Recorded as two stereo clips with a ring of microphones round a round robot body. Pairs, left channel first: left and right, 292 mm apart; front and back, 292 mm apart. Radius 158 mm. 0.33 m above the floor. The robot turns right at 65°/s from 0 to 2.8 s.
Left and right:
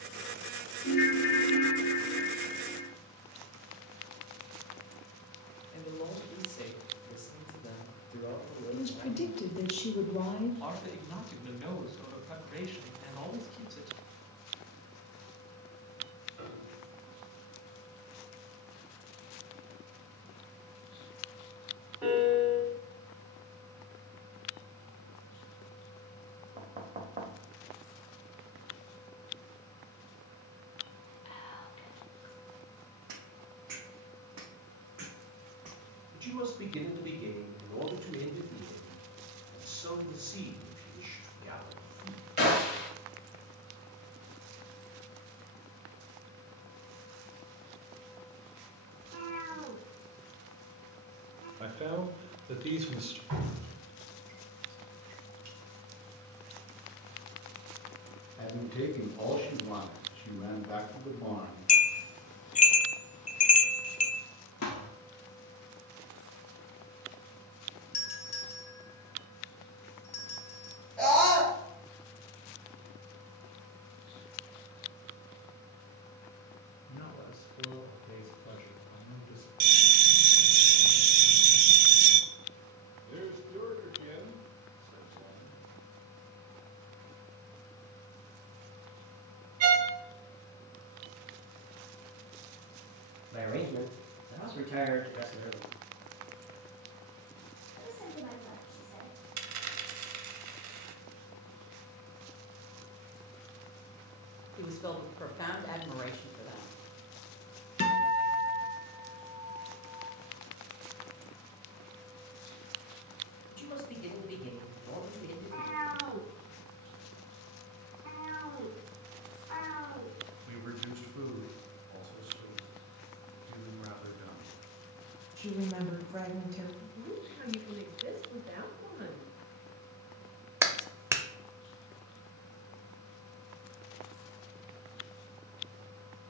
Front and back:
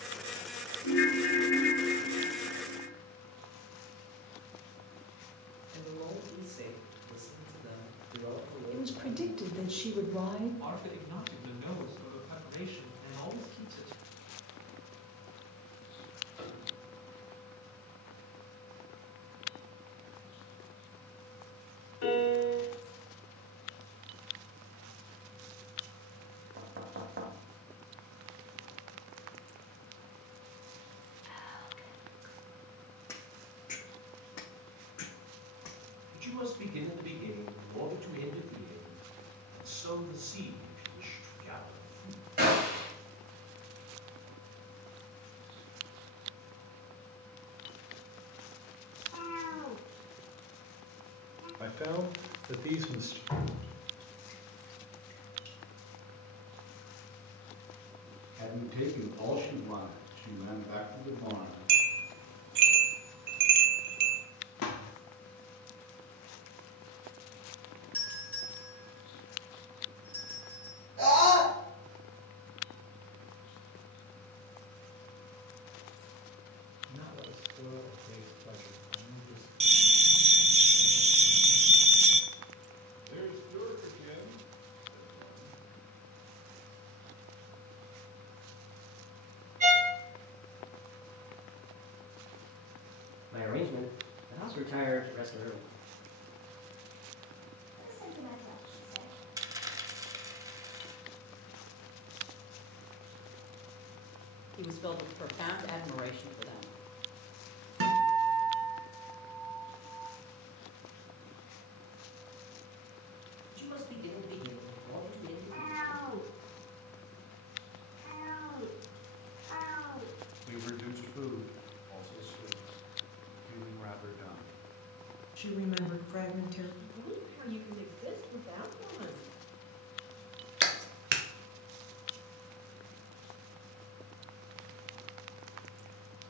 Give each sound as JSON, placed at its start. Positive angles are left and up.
{"t": 0.8, "sound": "a ringtone", "azimuth_deg": 30, "distance_m": 0.9}
{"t": 5.7, "sound": "a man speaking", "azimuth_deg": 140, "distance_m": 1.7}
{"t": 8.7, "sound": "a woman speaking", "azimuth_deg": 100, "distance_m": 0.9}
{"t": 10.6, "sound": "a man speaking", "azimuth_deg": 180, "distance_m": 2.0}
{"t": 16.4, "sound": "a piano", "azimuth_deg": -90, "distance_m": 1.7}
{"t": 22.0, "sound": "a piano", "azimuth_deg": -10, "distance_m": 2.0}
{"t": 26.6, "sound": "knocking", "azimuth_deg": -145, "distance_m": 0.8}
{"t": 31.2, "sound": "whispering", "azimuth_deg": 90, "distance_m": 1.2}
{"t": 33.1, "sound": "footsteps", "azimuth_deg": -80, "distance_m": 1.1}
{"t": 36.1, "sound": "a man speaking", "azimuth_deg": -165, "distance_m": 3.5}
{"t": 42.4, "sound": "a gunshot", "azimuth_deg": 130, "distance_m": 1.8}
{"t": 49.0, "sound": "a cat meowing", "azimuth_deg": -145, "distance_m": 3.5}
{"t": 51.6, "sound": "a man speaking", "azimuth_deg": -115, "distance_m": 0.9}
{"t": 53.3, "sound": "dripping", "azimuth_deg": -85, "distance_m": 2.5}
{"t": 58.4, "sound": "a man speaking", "azimuth_deg": 175, "distance_m": 2.5}
{"t": 61.7, "sound": "a bell", "azimuth_deg": 155, "distance_m": 0.7}
{"t": 64.6, "sound": "a thud", "azimuth_deg": 45, "distance_m": 1.3}
{"t": 67.9, "sound": "a doorbell", "azimuth_deg": 100, "distance_m": 1.9}
{"t": 71.0, "sound": "a scream", "azimuth_deg": 175, "distance_m": 2.0}
{"t": 76.9, "sound": "a man speaking", "azimuth_deg": 105, "distance_m": 1.3}
{"t": 79.6, "sound": "a bell", "azimuth_deg": -115, "distance_m": 0.5}
{"t": 83.1, "sound": "a man speaking", "azimuth_deg": -150, "distance_m": 3.0}
{"t": 89.6, "sound": "a violin", "azimuth_deg": -120, "distance_m": 0.9}
{"t": 93.3, "sound": "a man speaking", "azimuth_deg": -140, "distance_m": 2.5}
{"t": 97.8, "sound": "a woman speaking", "azimuth_deg": 175, "distance_m": 2.5}
{"t": 99.4, "sound": "a dropped coin", "azimuth_deg": -100, "distance_m": 0.7}
{"t": 104.6, "sound": "a woman speaking", "azimuth_deg": 40, "distance_m": 0.9}
{"t": 107.8, "sound": "a guitar", "azimuth_deg": 155, "distance_m": 1.2}
{"t": 113.5, "sound": "a man speaking", "azimuth_deg": 140, "distance_m": 1.9}
{"t": 115.4, "sound": "a cat meowing", "azimuth_deg": -130, "distance_m": 3.0}
{"t": 120.5, "sound": "a man speaking", "azimuth_deg": -80, "distance_m": 1.4}
{"t": 125.4, "sound": "a woman speaking", "azimuth_deg": -15, "distance_m": 1.3}
{"t": 126.8, "sound": "a woman speaking", "azimuth_deg": -120, "distance_m": 1.4}
{"t": 130.6, "sound": "a clap", "azimuth_deg": -165, "distance_m": 0.7}